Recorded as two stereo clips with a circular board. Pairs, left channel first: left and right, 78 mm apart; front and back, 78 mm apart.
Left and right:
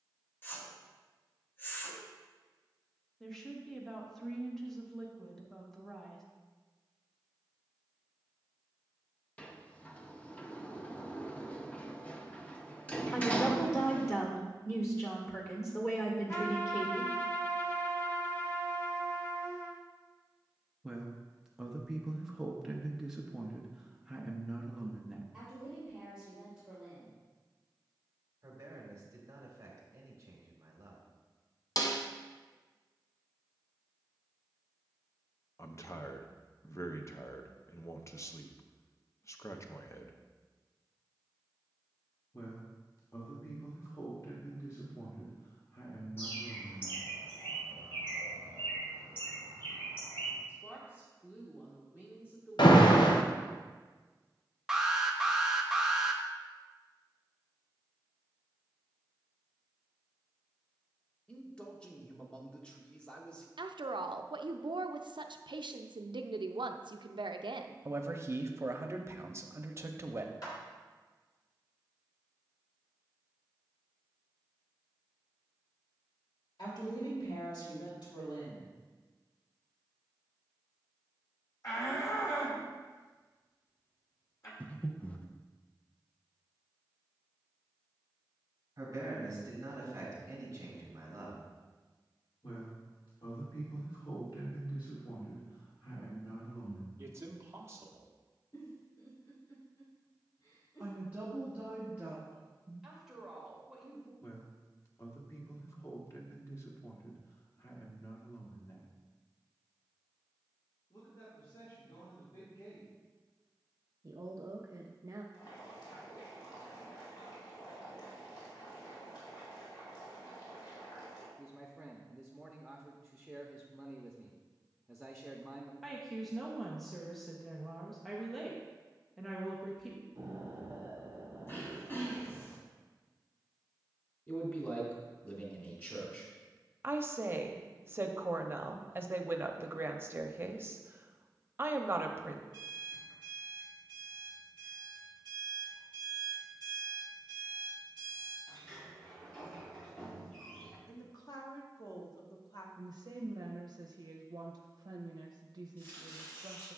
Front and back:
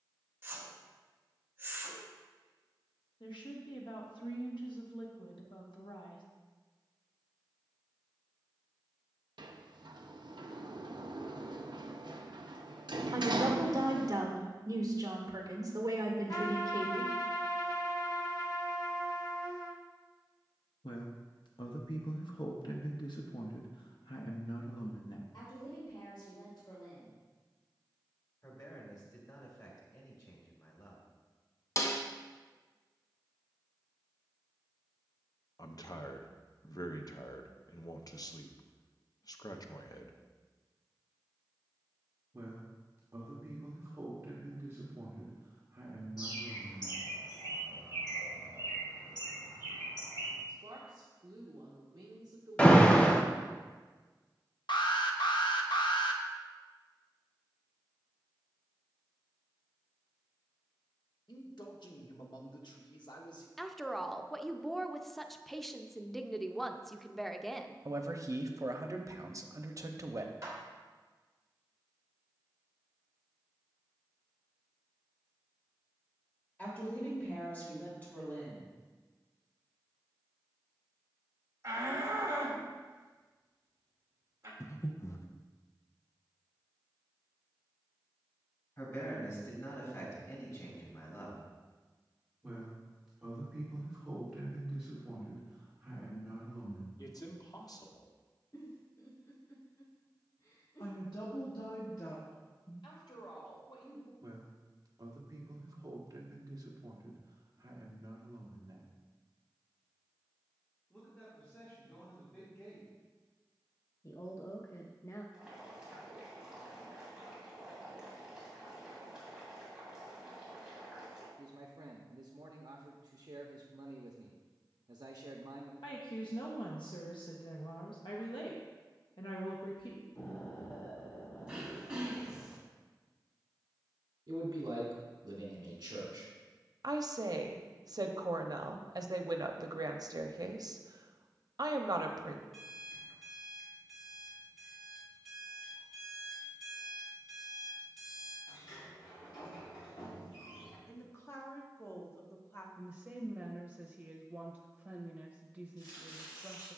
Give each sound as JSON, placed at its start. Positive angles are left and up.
{"t": 0.4, "sound": "a whoosh", "azimuth_deg": 135, "distance_m": 0.8}
{"t": 3.2, "sound": "a woman speaking", "azimuth_deg": 5, "distance_m": 1.3}
{"t": 9.4, "sound": "a sliding door", "azimuth_deg": 160, "distance_m": 0.6}
{"t": 13.1, "sound": "a woman speaking", "azimuth_deg": 140, "distance_m": 1.8}
{"t": 16.3, "sound": "a trumpet", "azimuth_deg": 30, "distance_m": 0.9}
{"t": 20.8, "sound": "a man speaking", "azimuth_deg": -10, "distance_m": 0.7}
{"t": 25.3, "sound": "a woman speaking", "azimuth_deg": 0, "distance_m": 3.5}
{"t": 28.4, "sound": "a man speaking", "azimuth_deg": -45, "distance_m": 1.9}
{"t": 31.8, "sound": "a snare drum", "azimuth_deg": 50, "distance_m": 0.7}
{"t": 35.6, "sound": "a man speaking", "azimuth_deg": 35, "distance_m": 0.6}
{"t": 42.3, "sound": "a man speaking", "azimuth_deg": 130, "distance_m": 1.1}
{"t": 46.2, "sound": "a bird", "azimuth_deg": 30, "distance_m": 3.5}
{"t": 50.5, "sound": "a woman speaking", "azimuth_deg": 145, "distance_m": 1.1}
{"t": 52.6, "sound": "an alarm", "azimuth_deg": 75, "distance_m": 0.7}
{"t": 54.7, "sound": "an alarm", "azimuth_deg": -10, "distance_m": 0.7}
{"t": 61.3, "sound": "a man speaking", "azimuth_deg": 10, "distance_m": 1.0}
{"t": 63.6, "sound": "a woman speaking", "azimuth_deg": -90, "distance_m": 0.5}
{"t": 67.8, "sound": "a man speaking", "azimuth_deg": -140, "distance_m": 0.7}
{"t": 70.4, "sound": "a clap", "azimuth_deg": 130, "distance_m": 2.5}
{"t": 76.6, "sound": "a woman speaking", "azimuth_deg": 70, "distance_m": 3.0}
{"t": 81.6, "sound": "a shout", "azimuth_deg": 130, "distance_m": 3.0}
{"t": 84.6, "sound": "breathing", "azimuth_deg": 25, "distance_m": 0.6}
{"t": 88.8, "sound": "a man speaking", "azimuth_deg": -45, "distance_m": 3.0}
{"t": 92.4, "sound": "a man speaking", "azimuth_deg": 100, "distance_m": 2.0}
{"t": 97.0, "sound": "a man speaking", "azimuth_deg": -35, "distance_m": 1.1}
{"t": 98.5, "sound": "a giggle", "azimuth_deg": 50, "distance_m": 3.0}
{"t": 100.8, "sound": "a woman speaking", "azimuth_deg": -25, "distance_m": 1.4}
{"t": 102.8, "sound": "a woman speaking", "azimuth_deg": -10, "distance_m": 2.0}
{"t": 104.2, "sound": "a man speaking", "azimuth_deg": 140, "distance_m": 1.3}
{"t": 110.9, "sound": "a man speaking", "azimuth_deg": 70, "distance_m": 2.0}
{"t": 114.0, "sound": "a woman speaking", "azimuth_deg": -50, "distance_m": 0.6}
{"t": 115.3, "sound": "boiling", "azimuth_deg": 100, "distance_m": 2.5}
{"t": 121.4, "sound": "a man speaking", "azimuth_deg": 180, "distance_m": 0.7}
{"t": 125.8, "sound": "a woman speaking", "azimuth_deg": 0, "distance_m": 0.8}
{"t": 130.2, "sound": "an explosion", "azimuth_deg": -45, "distance_m": 1.2}
{"t": 131.5, "sound": "throat clearing", "azimuth_deg": 110, "distance_m": 1.4}
{"t": 134.3, "sound": "a man speaking", "azimuth_deg": 150, "distance_m": 3.0}
{"t": 136.8, "sound": "a woman speaking", "azimuth_deg": -150, "distance_m": 0.7}
{"t": 142.5, "sound": "an alarm clock", "azimuth_deg": 90, "distance_m": 3.0}
{"t": 148.5, "sound": "a sliding door", "azimuth_deg": 10, "distance_m": 3.5}
{"t": 150.9, "sound": "a woman speaking", "azimuth_deg": 55, "distance_m": 1.0}
{"t": 152.8, "sound": "a woman speaking", "azimuth_deg": -105, "distance_m": 0.7}
{"t": 155.8, "sound": "chopping", "azimuth_deg": 30, "distance_m": 3.5}